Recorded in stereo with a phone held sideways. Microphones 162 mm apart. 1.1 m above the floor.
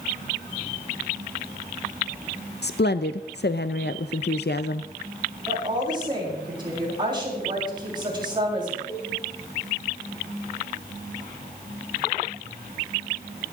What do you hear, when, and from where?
2.6 s a woman speaking: 75° left (ahead or behind), 0.6 m
5.5 s a woman speaking: 25° right (ahead or behind), 8.5 m
8.9 s a cowbell: 40° left (ahead or behind), 7 m